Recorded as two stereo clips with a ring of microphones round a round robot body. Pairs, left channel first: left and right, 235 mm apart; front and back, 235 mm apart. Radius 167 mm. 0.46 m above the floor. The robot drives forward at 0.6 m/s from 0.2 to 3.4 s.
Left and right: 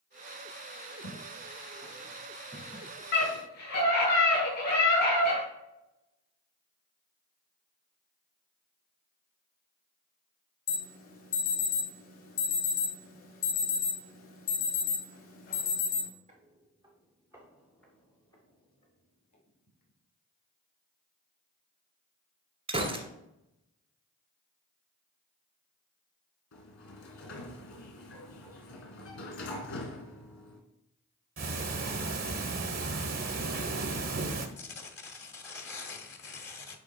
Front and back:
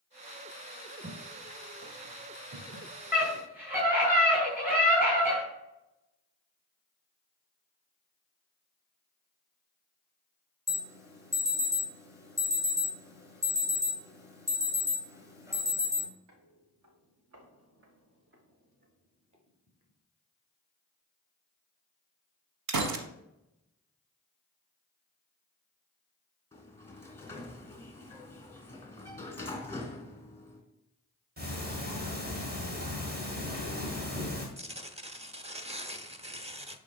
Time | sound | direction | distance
1.0 | footsteps | 130° left | 3.5 m
3.1 | a scream | 95° left | 4.5 m
10.7 | an alarm | 105° left | 3.5 m
16.3 | footsteps | 165° right | 3.5 m
22.7 | a gunshot | 165° right | 0.8 m
26.5 | a sliding door | 80° left | 2.5 m
31.4 | ticking | 125° right | 1.2 m
34.6 | tearing paper | 115° left | 0.9 m